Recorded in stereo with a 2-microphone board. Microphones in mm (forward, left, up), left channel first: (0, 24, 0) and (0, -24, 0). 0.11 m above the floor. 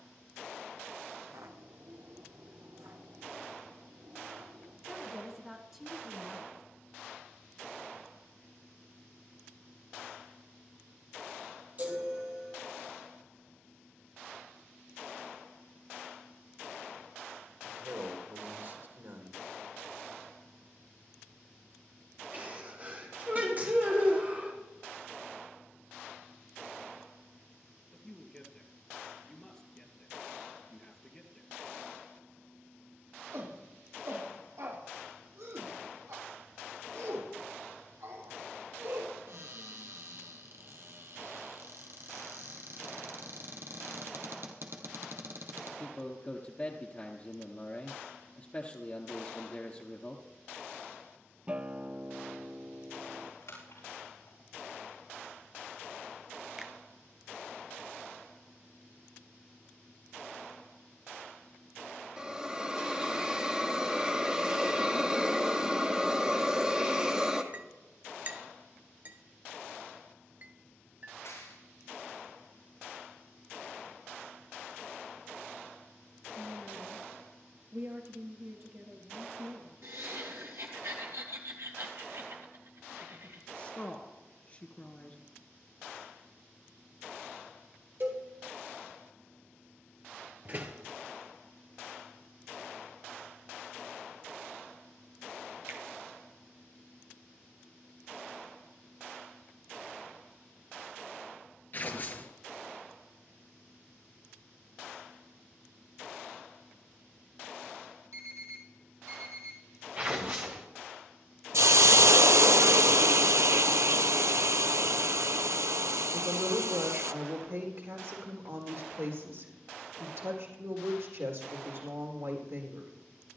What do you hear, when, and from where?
1.2 s footsteps: 90° right, 1.9 m; by 4.8 s 75° right (ahead or behind), 6 m
4.9 s a woman speaking: 10° right (ahead or behind), 1.6 m
11.8 s a chime: 35° right (ahead or behind), 2.5 m
17.6 s a man speaking: 55° right (ahead or behind), 4 m
22.3 s a sneeze: 30° right (ahead or behind), 5.5 m
27.9 s a man speaking: 15° left (ahead or behind), 2 m
33.3 s a shout: 70° right (ahead or behind), 5 m
39.3 s a cupboard door: 55° right (ahead or behind), 2 m
45.8 s a man speaking: 25° left (ahead or behind), 1.7 m
51.5 s a guitar: 25° right (ahead or behind), 0.5 m
53.4 s a splash: 70° left (ahead or behind), 8 m
56.6 s a finger snap: 10° right (ahead or behind), 0.9 m
62.2 s a hiss: 20° right (ahead or behind), 1.6 m
67.5 s a clink: 35° right (ahead or behind), 1.1 m
71.2 s a clap: 80° left, 7.5 m
76.3 s a woman speaking: 50° right (ahead or behind), 2.5 m
79.8 s laughter: 60° right (ahead or behind), 3 m
83.6 s a woman speaking: 30° left (ahead or behind), 1.6 m
88.0 s a cowbell: 45° right (ahead or behind), 3.5 m
90.5 s a door slam: 35° right (ahead or behind), 1.8 m
95.7 s a finger snap: 55° right (ahead or behind), 1.9 m
101.7 s tearing paper: 40° left (ahead or behind), 1.3 m
108.1 s an alarm: 70° right (ahead or behind), 3 m
110.0 s tearing paper: 30° right (ahead or behind), 2.5 m
111.5 s a hiss: 70° right (ahead or behind), 0.5 m
116.1 s a woman speaking: 60° right (ahead or behind), 4 m